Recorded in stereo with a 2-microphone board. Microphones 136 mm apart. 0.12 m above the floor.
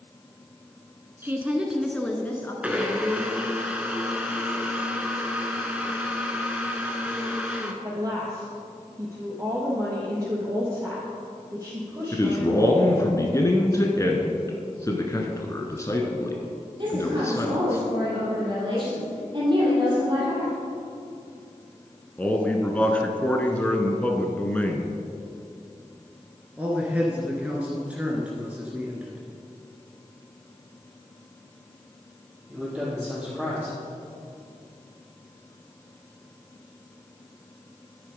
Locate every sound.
1.2 s a woman speaking: 15° right (ahead or behind), 1.1 m; by 2.5 s 20° left (ahead or behind), 1.1 m
2.6 s a blender: 10° right (ahead or behind), 1.0 m
7.8 s a woman speaking: 25° right (ahead or behind), 3 m
12.1 s a man speaking: 20° left (ahead or behind), 1.2 m
16.8 s a woman speaking: 35° right (ahead or behind), 4 m
22.2 s a man speaking: 10° left (ahead or behind), 1.1 m
26.6 s a man speaking: 10° right (ahead or behind), 1.5 m
32.5 s a man speaking: 10° right (ahead or behind), 3.5 m